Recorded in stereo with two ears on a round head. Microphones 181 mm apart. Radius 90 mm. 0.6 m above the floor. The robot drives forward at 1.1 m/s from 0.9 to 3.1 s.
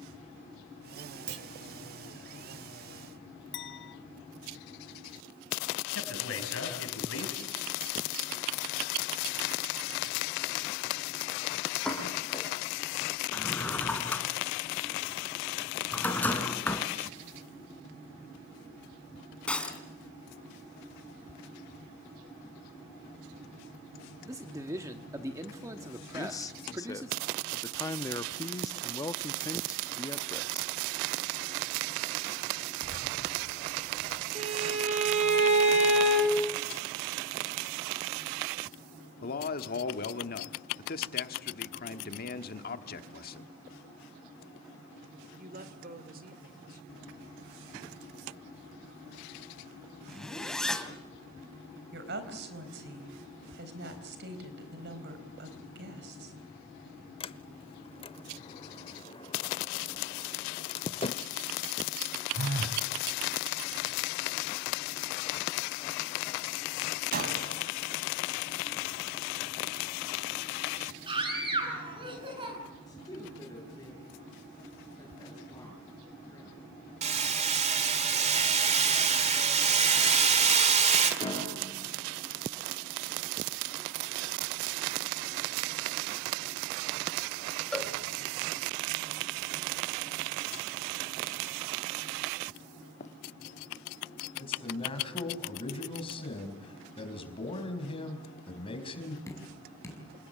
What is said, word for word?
Captain Waiter, if you please. This division of the influence of the press yes, produces... Said. At the time they are pleased and well content to be at rest. The law is all well enough, but this dastardly crime demands an object lesson. You left both this evening. Your Excellency has not stated the number of guests. Natural, original sin that is born in him that makes him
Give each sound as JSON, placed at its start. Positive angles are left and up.
{"t": 1.3, "sound": "a clunk", "side_deg": -60, "distance_m": 1.5}
{"t": 3.5, "sound": "a clink", "side_deg": 60, "distance_m": 0.8}
{"t": 5.9, "sound": "a man speaking", "side_deg": 75, "distance_m": 4.5}
{"t": 11.8, "sound": "a pop", "side_deg": 5, "distance_m": 8.0}
{"t": 13.3, "sound": "a drawer", "side_deg": 10, "distance_m": 2.0}
{"t": 19.5, "sound": "breaking glass", "side_deg": 5, "distance_m": 3.0}
{"t": 24.2, "sound": "a man speaking", "side_deg": -15, "distance_m": 1.2}
{"t": 26.1, "sound": "a man speaking", "side_deg": 15, "distance_m": 0.5}
{"t": 32.8, "sound": "keys jangling", "side_deg": 80, "distance_m": 2.0}
{"t": 34.4, "sound": "a violin", "side_deg": -35, "distance_m": 4.0}
{"t": 39.2, "sound": "a man speaking", "side_deg": 50, "distance_m": 1.5}
{"t": 45.4, "sound": "a woman speaking", "side_deg": -45, "distance_m": 2.5}
{"t": 50.1, "sound": "a zipper", "side_deg": 5, "distance_m": 1.9}
{"t": 51.9, "sound": "a woman speaking", "side_deg": -55, "distance_m": 4.0}
{"t": 57.2, "sound": "a sliding door", "side_deg": 25, "distance_m": 0.7}
{"t": 62.4, "sound": "a phone buzzing", "side_deg": -70, "distance_m": 1.0}
{"t": 67.1, "sound": "breaking glass", "side_deg": -50, "distance_m": 2.5}
{"t": 71.1, "sound": "a scream", "side_deg": -25, "distance_m": 8.0}
{"t": 72.9, "sound": "a woman speaking", "side_deg": 20, "distance_m": 9.5}
{"t": 77.0, "sound": "hammering", "side_deg": -35, "distance_m": 2.0}
{"t": 81.2, "sound": "a piano", "side_deg": 25, "distance_m": 6.5}
{"t": 87.7, "sound": "a cowbell", "side_deg": 5, "distance_m": 2.5}
{"t": 93.0, "sound": "running footsteps", "side_deg": 35, "distance_m": 1.5}
{"t": 94.4, "sound": "a man speaking", "side_deg": 25, "distance_m": 4.0}
{"t": 99.3, "sound": "dripping", "side_deg": 15, "distance_m": 5.5}